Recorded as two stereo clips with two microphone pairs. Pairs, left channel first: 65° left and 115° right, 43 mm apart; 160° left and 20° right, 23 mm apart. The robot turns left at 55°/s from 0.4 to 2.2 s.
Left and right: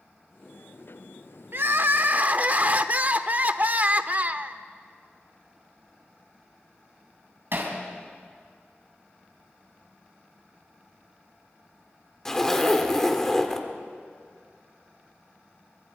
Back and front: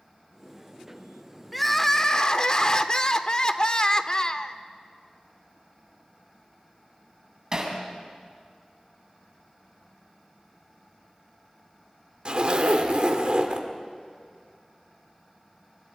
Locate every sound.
1.5 s crying: 115° right, 0.7 m; by 4.6 s 155° right, 0.7 m
7.5 s hammering: 85° right, 3 m
12.2 s a zipper: 10° right, 1.5 m